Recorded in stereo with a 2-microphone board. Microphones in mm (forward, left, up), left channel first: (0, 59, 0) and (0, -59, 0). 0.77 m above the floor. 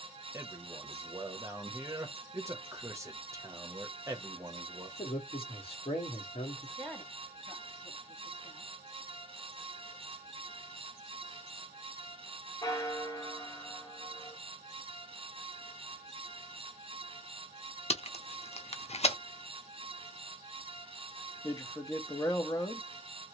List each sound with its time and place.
0.3 s a man speaking: 25° right (ahead or behind), 0.7 m
5.0 s a man speaking: 55° left (ahead or behind), 1.5 m
6.8 s a woman speaking: 10° left (ahead or behind), 1.4 m
12.6 s a bell: 30° left (ahead or behind), 0.8 m
17.9 s tape being pulled: 60° left (ahead or behind), 0.6 m
21.4 s a man speaking: 30° left (ahead or behind), 1.0 m